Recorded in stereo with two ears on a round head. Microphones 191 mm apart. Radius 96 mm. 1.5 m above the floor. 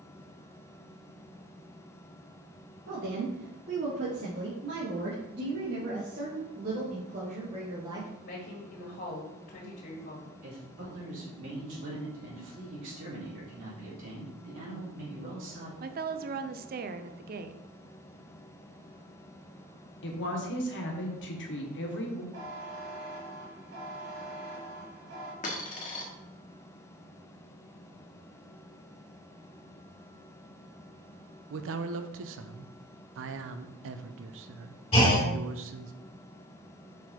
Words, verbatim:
Well, then, we will put simply, my Lord, do you remember a certain little enclosure where your life Banking in the Hall, twenty thirty-four. If Butler's mange limited and flea exterminator cannot be obtained, the animal may be well stopped. My fellows are on the stair and at the gate. It was his habit to treat every With our love to some, I am ever, dear sir, yours sincerely.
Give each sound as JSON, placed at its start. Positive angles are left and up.
{"t": 2.9, "sound": "a woman speaking", "side_deg": -60, "distance_m": 3.5}
{"t": 8.2, "sound": "a woman speaking", "side_deg": 55, "distance_m": 2.0}
{"t": 10.4, "sound": "a man speaking", "side_deg": -60, "distance_m": 3.5}
{"t": 15.8, "sound": "a woman speaking", "side_deg": -45, "distance_m": 0.6}
{"t": 20.0, "sound": "a woman speaking", "side_deg": 55, "distance_m": 1.4}
{"t": 22.3, "sound": "a buzzer", "side_deg": -60, "distance_m": 2.5}
{"t": 25.4, "sound": "a dropped coin", "side_deg": 35, "distance_m": 1.6}
{"t": 31.5, "sound": "a man speaking", "side_deg": -60, "distance_m": 0.5}
{"t": 34.9, "sound": "a clunk", "side_deg": 25, "distance_m": 2.5}